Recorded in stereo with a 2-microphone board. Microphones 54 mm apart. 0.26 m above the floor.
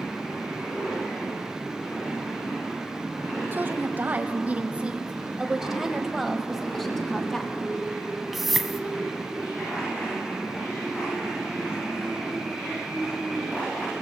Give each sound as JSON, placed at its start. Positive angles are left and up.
{"t": 3.5, "sound": "a woman speaking", "side_deg": -40, "distance_m": 1.9}
{"t": 8.3, "sound": "a whoosh", "side_deg": 0, "distance_m": 0.9}